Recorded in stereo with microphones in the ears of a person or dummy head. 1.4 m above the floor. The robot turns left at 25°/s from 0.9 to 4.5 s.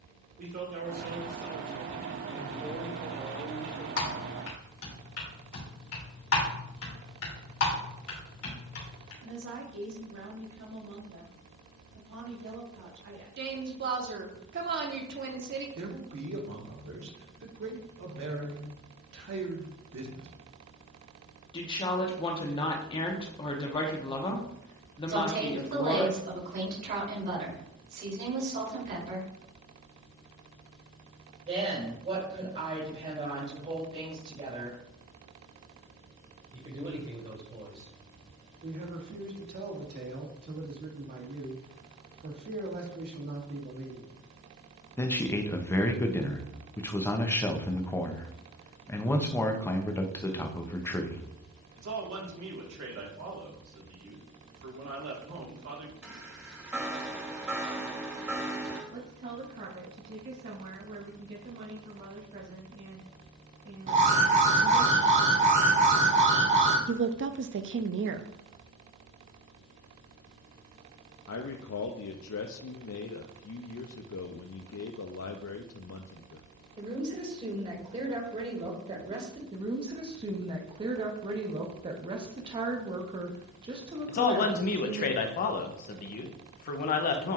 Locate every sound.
0.4 s a man speaking: 135° right, 2 m; by 3.9 s 155° left, 2 m
4.0 s typing on a keyboard: 70° left (ahead or behind), 2.5 m; by 9.1 s 85° left, 2.5 m
9.2 s a woman speaking: 60° right (ahead or behind), 1.6 m
13.4 s a woman speaking: 55° right (ahead or behind), 1.2 m
15.8 s a man speaking: 70° right (ahead or behind), 1.5 m
21.5 s a woman speaking: 25° left (ahead or behind), 1.0 m
25.1 s a woman speaking: 55° right (ahead or behind), 3 m
31.5 s a woman speaking: 35° right (ahead or behind), 3 m
36.5 s a man speaking: 30° right (ahead or behind), 1.7 m
38.6 s a man speaking: 50° right (ahead or behind), 1.6 m
45.0 s a man speaking: 10° left (ahead or behind), 0.7 m
51.8 s a man speaking: 80° right, 1.9 m
56.0 s a chime: 10° right (ahead or behind), 1.2 m
58.9 s a woman speaking: 65° right (ahead or behind), 3.5 m
63.9 s an alarm: 40° right (ahead or behind), 1.2 m
66.9 s a woman speaking: 60° right (ahead or behind), 0.6 m
71.3 s a man speaking: 70° left (ahead or behind), 0.5 m
76.8 s a woman speaking: 35° right (ahead or behind), 2.0 m
79.5 s a woman speaking: 25° right (ahead or behind), 1.0 m
84.1 s a man speaking: 40° left (ahead or behind), 0.7 m